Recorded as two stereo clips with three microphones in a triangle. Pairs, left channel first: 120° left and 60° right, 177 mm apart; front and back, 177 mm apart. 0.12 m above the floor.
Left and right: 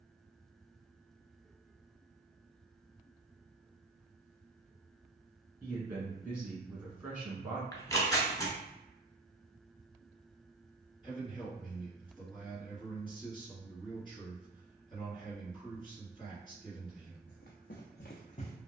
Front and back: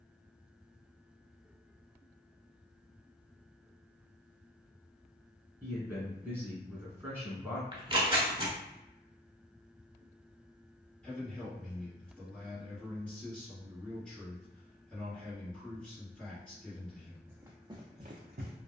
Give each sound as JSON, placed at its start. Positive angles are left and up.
{"t": 5.6, "sound": "a man speaking", "azimuth_deg": -125, "distance_m": 1.2}
{"t": 7.7, "sound": "tearing paper", "azimuth_deg": 170, "distance_m": 0.6}
{"t": 11.0, "sound": "a man speaking", "azimuth_deg": 80, "distance_m": 1.9}
{"t": 17.3, "sound": "running footsteps", "azimuth_deg": 105, "distance_m": 0.9}